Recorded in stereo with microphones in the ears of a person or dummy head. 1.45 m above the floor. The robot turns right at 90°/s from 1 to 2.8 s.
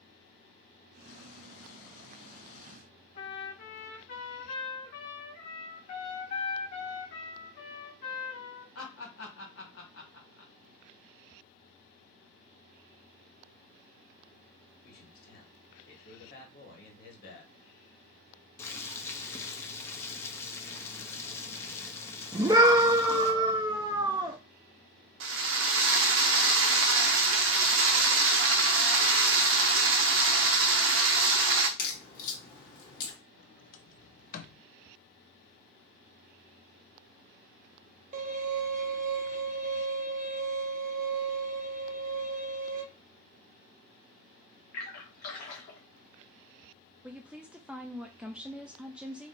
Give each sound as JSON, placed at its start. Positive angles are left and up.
{"t": 3.1, "sound": "a trumpet", "side_deg": 60, "distance_m": 1.3}
{"t": 8.8, "sound": "laughter", "side_deg": 80, "distance_m": 1.8}
{"t": 14.8, "sound": "a man speaking", "side_deg": 55, "distance_m": 1.8}
{"t": 18.6, "sound": "boiling", "side_deg": 15, "distance_m": 0.8}
{"t": 22.3, "sound": "a scream", "side_deg": -15, "distance_m": 0.6}
{"t": 25.2, "sound": "a drill", "side_deg": -60, "distance_m": 0.5}
{"t": 31.8, "sound": "a crack", "side_deg": 55, "distance_m": 1.6}
{"t": 33.4, "sound": "a sliding door", "side_deg": 50, "distance_m": 0.6}
{"t": 38.1, "sound": "a violin", "side_deg": -50, "distance_m": 0.9}
{"t": 44.7, "sound": "a splash", "side_deg": 60, "distance_m": 1.3}
{"t": 47.0, "sound": "a woman speaking", "side_deg": 0, "distance_m": 0.5}